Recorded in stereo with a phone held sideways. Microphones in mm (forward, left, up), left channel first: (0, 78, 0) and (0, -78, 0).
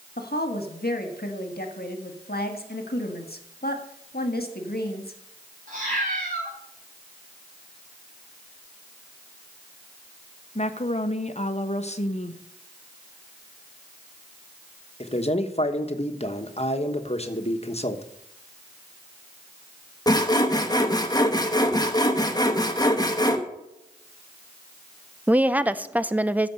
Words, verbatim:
The hall was very prettily decorated with flags and accoutrements, but one missed the greens. Macaroni alla Rossini. If there's any fighting to be done, I am the person to be consulted. We had a specimen of his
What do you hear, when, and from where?
0.2 s a woman speaking: 90° left, 1.6 m
5.7 s a cat meowing: 50° right (ahead or behind), 7.5 m
10.6 s a woman speaking: 45° left (ahead or behind), 0.8 m
15.0 s a man speaking: 40° left (ahead or behind), 1.1 m
20.1 s sawing: 25° left (ahead or behind), 1.1 m
25.3 s a woman speaking: 10° right (ahead or behind), 0.5 m